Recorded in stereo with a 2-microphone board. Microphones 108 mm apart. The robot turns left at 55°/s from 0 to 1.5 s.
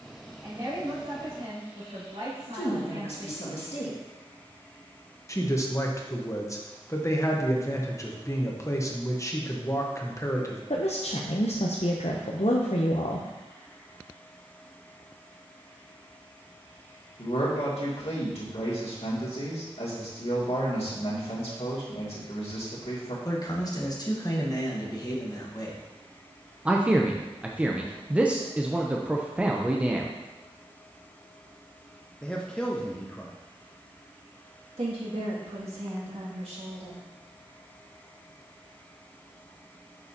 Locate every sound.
0.4 s a woman speaking: 30° right, 3 m; by 3.4 s 90° right, 3 m
2.5 s a woman speaking: 65° left (ahead or behind), 2 m
5.3 s a man speaking: 30° left (ahead or behind), 1.0 m
10.7 s a woman speaking: 80° left, 0.6 m
17.2 s a man speaking: 70° left (ahead or behind), 2.5 m
23.2 s a man speaking: 35° left (ahead or behind), 1.1 m
26.6 s a man speaking: 10° right (ahead or behind), 0.6 m
32.2 s a man speaking: 10° left (ahead or behind), 0.7 m
34.8 s a woman speaking: 70° right (ahead or behind), 2 m